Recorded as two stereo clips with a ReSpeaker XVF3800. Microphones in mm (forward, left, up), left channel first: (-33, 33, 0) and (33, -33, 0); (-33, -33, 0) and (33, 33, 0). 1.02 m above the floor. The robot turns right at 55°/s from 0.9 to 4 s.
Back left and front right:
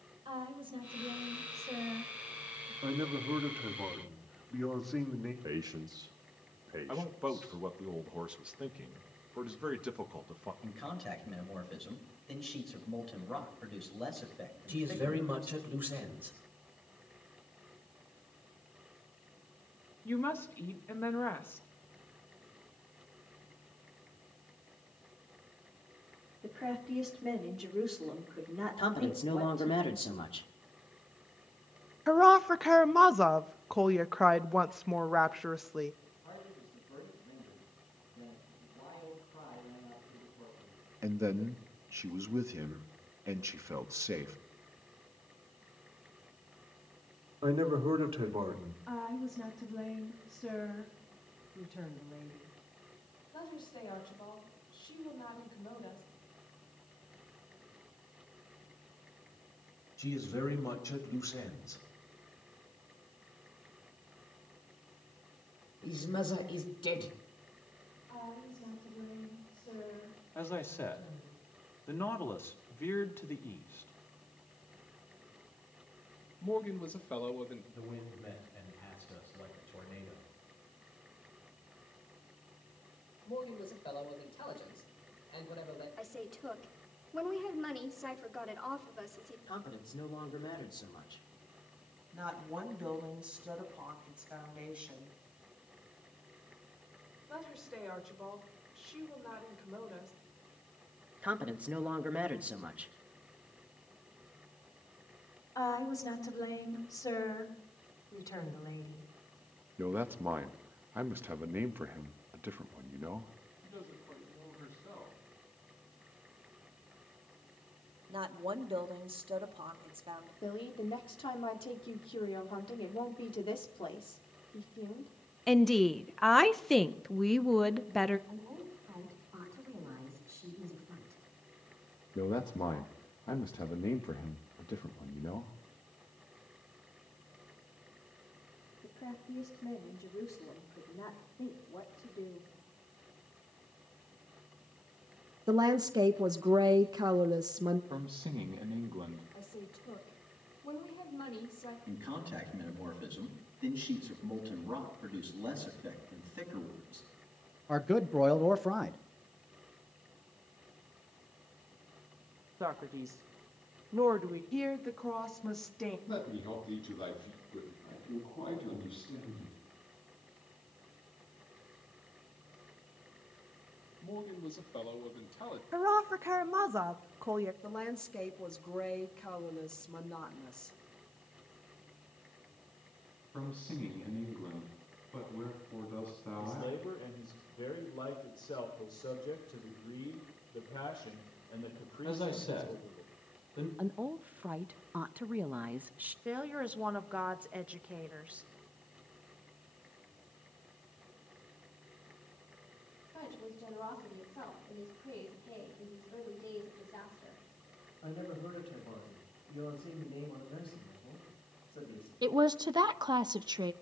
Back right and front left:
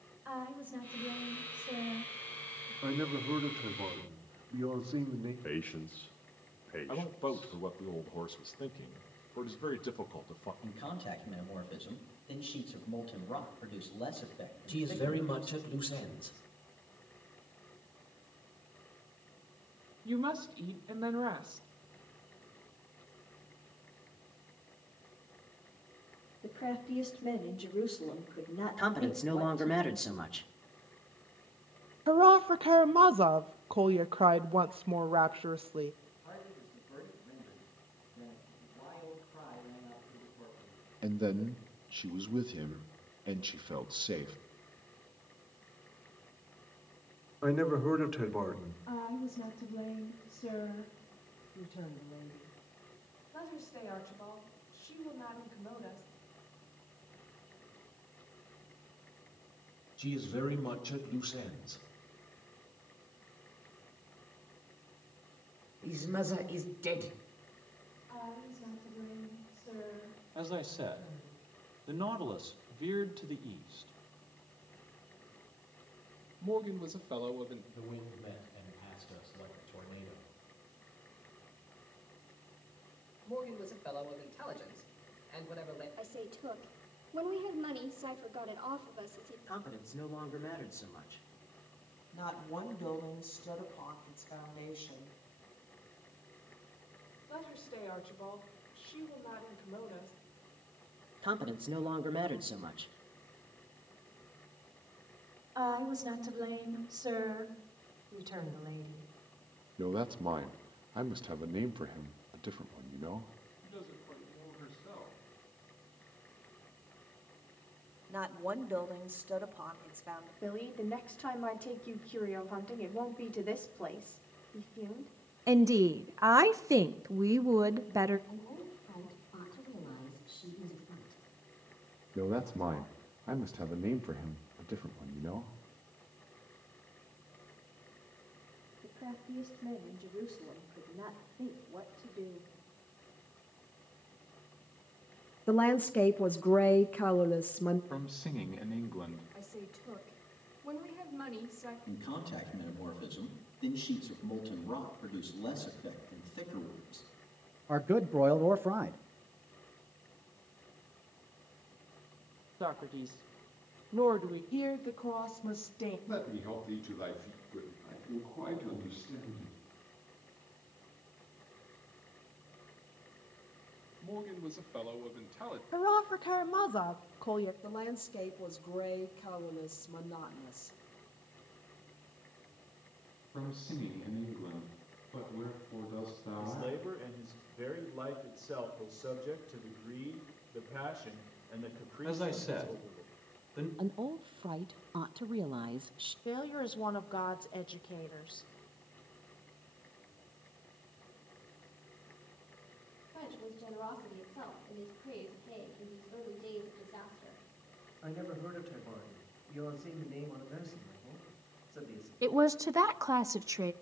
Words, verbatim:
I was not to blame, sir. I never heard of Tebarton, beyond seeing the name. Patience. Patience. I won't vote for what the old horse was thinking, for it is very difficult to find. In contact metamorphism, thin sheets of molten rock produce less effect. He is very much at loose ends. You must eat and then rest. The craftiest men in Jerusalem could not... Competence no longer mattered so much. Hurrah for Karamazov! Kolya cried once more rapturously. And then she was with him, and she felt safe. I never heard of Tebarton. I was not to blame, sir, returned the lady. Let her stay, Archibald. She will not incommode us. She is very much at loose ends. His mother is dead. I was not to blame, sir. As I said, the Nautilus veered to the east. Morgan was a fellow of an... The wind met and passed us like a tornado. Morgan was a fellow of intelligence, and whatever led... I say took. When we had money, Cypher got it off of us as if... Competence no longer mattered so much. Not one building stood upon its foundation. Let her stay, Archibald. She will not incommode us. Competence no longer mattered so much. I was not to blame, sir, returned the lady. No, that's mine. I must have a name for him, a different one, you know? She doesn't quite know herself. Not one building stood upon its foundation. Billy, the next time I take you curio hunting, it won't be to this place, he fumed. Indeed, I think we would better... An old friend ought to realize she is a front. No, that's mine. I must have a name for him, a different one, you know? The craftiest men in Jerusalem could not think what to do. The landscape was gray, colorless. From singing in England. I say took. When we had money, so... In contact metamorphism, thin sheets of molten rock produce less effect than thicker ones. Are good broiled or fried. Socrates. Nor do we hear the cross must stain. Let me help thee to thy feet. I feel quite understand. Morgan was a fellow of intelligence. Hurrah for Karamazov! Kolya. The landscape was gray, colorless, monotonous. From singing in England, but wherefore dost thou His labor and his very life itself was subject to the greed, the passion, and the caprice. As I said, an old fright ought to realize failure is one of God's educators. French was generosity itself in his praise of Hay in these early days of disaster. I never heard of Tebarton. You'll have seen the name on a medicine, I think. It was to that class of trade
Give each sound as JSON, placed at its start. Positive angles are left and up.
{"t": 0.2, "sound": "a woman speaking", "azimuth_deg": -25, "distance_m": 4.5}
{"t": 2.8, "sound": "a man speaking", "azimuth_deg": -20, "distance_m": 2.0}
{"t": 5.4, "sound": "a man speaking", "azimuth_deg": -70, "distance_m": 0.9}
{"t": 6.9, "sound": "a man speaking", "azimuth_deg": -125, "distance_m": 1.3}
{"t": 10.6, "sound": "a man speaking", "azimuth_deg": -140, "distance_m": 5.5}
{"t": 14.7, "sound": "a man speaking", "azimuth_deg": -115, "distance_m": 4.5}
{"t": 20.1, "sound": "a woman speaking", "azimuth_deg": 70, "distance_m": 1.5}
{"t": 26.4, "sound": "a woman speaking", "azimuth_deg": -130, "distance_m": 2.5}
{"t": 28.8, "sound": "a man speaking", "azimuth_deg": 140, "distance_m": 2.0}
{"t": 32.1, "sound": "a woman speaking", "azimuth_deg": 40, "distance_m": 0.6}
{"t": 36.2, "sound": "a man speaking", "azimuth_deg": 180, "distance_m": 10.0}
{"t": 41.0, "sound": "a man speaking", "azimuth_deg": 10, "distance_m": 1.1}
{"t": 47.4, "sound": "a man speaking", "azimuth_deg": -45, "distance_m": 2.0}
{"t": 48.9, "sound": "a woman speaking", "azimuth_deg": -140, "distance_m": 1.9}
{"t": 53.3, "sound": "a woman speaking", "azimuth_deg": 170, "distance_m": 6.0}
{"t": 60.0, "sound": "a man speaking", "azimuth_deg": -170, "distance_m": 4.5}
{"t": 65.8, "sound": "a man speaking", "azimuth_deg": 110, "distance_m": 4.0}
{"t": 68.1, "sound": "a woman speaking", "azimuth_deg": 165, "distance_m": 4.5}
{"t": 70.3, "sound": "a man speaking", "azimuth_deg": 70, "distance_m": 1.9}
{"t": 76.4, "sound": "a man speaking", "azimuth_deg": 65, "distance_m": 1.6}
{"t": 77.7, "sound": "a man speaking", "azimuth_deg": -155, "distance_m": 4.5}
{"t": 83.2, "sound": "a man speaking", "azimuth_deg": 145, "distance_m": 4.0}
{"t": 86.0, "sound": "a woman speaking", "azimuth_deg": 45, "distance_m": 2.5}
{"t": 89.5, "sound": "a man speaking", "azimuth_deg": 165, "distance_m": 2.5}
{"t": 92.1, "sound": "a woman speaking", "azimuth_deg": -125, "distance_m": 6.0}
{"t": 97.3, "sound": "a woman speaking", "azimuth_deg": -130, "distance_m": 4.0}
{"t": 101.2, "sound": "a man speaking", "azimuth_deg": 30, "distance_m": 1.5}
{"t": 105.5, "sound": "a woman speaking", "azimuth_deg": 90, "distance_m": 3.5}
{"t": 109.8, "sound": "a man speaking", "azimuth_deg": 20, "distance_m": 1.1}
{"t": 113.6, "sound": "a man speaking", "azimuth_deg": -165, "distance_m": 9.0}
{"t": 118.1, "sound": "a woman speaking", "azimuth_deg": -25, "distance_m": 1.4}
{"t": 120.4, "sound": "a woman speaking", "azimuth_deg": 150, "distance_m": 2.0}
{"t": 125.5, "sound": "a woman speaking", "azimuth_deg": 50, "distance_m": 0.6}
{"t": 128.3, "sound": "a woman speaking", "azimuth_deg": -105, "distance_m": 6.5}
{"t": 132.2, "sound": "a man speaking", "azimuth_deg": 100, "distance_m": 1.2}
{"t": 138.8, "sound": "a woman speaking", "azimuth_deg": 100, "distance_m": 2.0}
{"t": 145.5, "sound": "a woman speaking", "azimuth_deg": -70, "distance_m": 0.9}
{"t": 147.9, "sound": "a man speaking", "azimuth_deg": -60, "distance_m": 1.6}
{"t": 149.3, "sound": "a woman speaking", "azimuth_deg": 135, "distance_m": 4.0}
{"t": 151.9, "sound": "a man speaking", "azimuth_deg": -115, "distance_m": 7.5}
{"t": 157.7, "sound": "a man speaking", "azimuth_deg": 45, "distance_m": 0.6}
{"t": 162.6, "sound": "a man speaking", "azimuth_deg": 10, "distance_m": 1.0}
{"t": 164.5, "sound": "a woman speaking", "azimuth_deg": -140, "distance_m": 1.8}
{"t": 166.1, "sound": "a man speaking", "azimuth_deg": 170, "distance_m": 8.5}
{"t": 167.8, "sound": "a man speaking", "azimuth_deg": 150, "distance_m": 10.0}
{"t": 174.0, "sound": "a man speaking", "azimuth_deg": 120, "distance_m": 1.9}
{"t": 175.7, "sound": "a woman speaking", "azimuth_deg": -105, "distance_m": 0.8}
{"t": 177.6, "sound": "a woman speaking", "azimuth_deg": -145, "distance_m": 1.9}
{"t": 183.3, "sound": "a man speaking", "azimuth_deg": -150, "distance_m": 9.0}
{"t": 186.4, "sound": "a man speaking", "azimuth_deg": 125, "distance_m": 3.0}
{"t": 192.0, "sound": "a man speaking", "azimuth_deg": 135, "distance_m": 5.0}
{"t": 193.8, "sound": "a woman speaking", "azimuth_deg": 25, "distance_m": 0.7}
{"t": 196.2, "sound": "a woman speaking", "azimuth_deg": -120, "distance_m": 0.9}
{"t": 203.1, "sound": "a woman speaking", "azimuth_deg": -170, "distance_m": 8.0}
{"t": 208.0, "sound": "a man speaking", "azimuth_deg": 135, "distance_m": 5.5}
{"t": 212.2, "sound": "a woman speaking", "azimuth_deg": -10, "distance_m": 0.7}